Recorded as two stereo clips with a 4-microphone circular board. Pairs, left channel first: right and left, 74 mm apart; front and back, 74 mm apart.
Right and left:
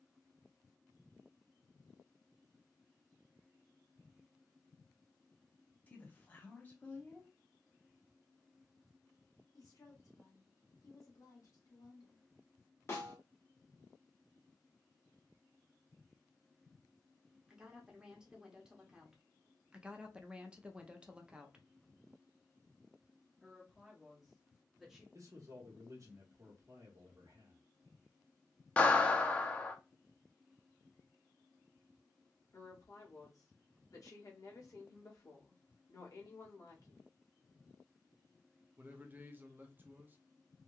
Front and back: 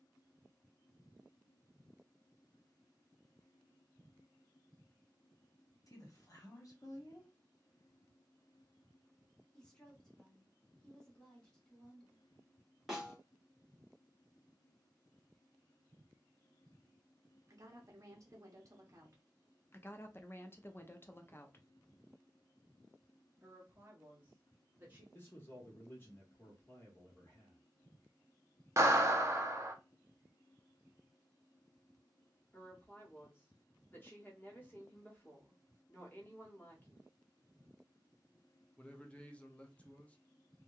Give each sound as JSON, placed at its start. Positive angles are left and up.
{"t": 5.9, "sound": "a woman speaking", "azimuth_deg": -25, "distance_m": 1.2}
{"t": 9.5, "sound": "a woman speaking", "azimuth_deg": -75, "distance_m": 1.3}
{"t": 12.9, "sound": "a snare drum", "azimuth_deg": -95, "distance_m": 1.4}
{"t": 17.5, "sound": "a woman speaking", "azimuth_deg": 165, "distance_m": 0.7}
{"t": 19.7, "sound": "a woman speaking", "azimuth_deg": 25, "distance_m": 0.5}
{"t": 23.4, "sound": "a woman speaking", "azimuth_deg": 175, "distance_m": 0.7}
{"t": 25.1, "sound": "a man speaking", "azimuth_deg": 55, "distance_m": 1.2}
{"t": 28.8, "sound": "a clap", "azimuth_deg": -155, "distance_m": 0.5}
{"t": 32.5, "sound": "a woman speaking", "azimuth_deg": -60, "distance_m": 1.2}
{"t": 38.8, "sound": "a man speaking", "azimuth_deg": 55, "distance_m": 0.6}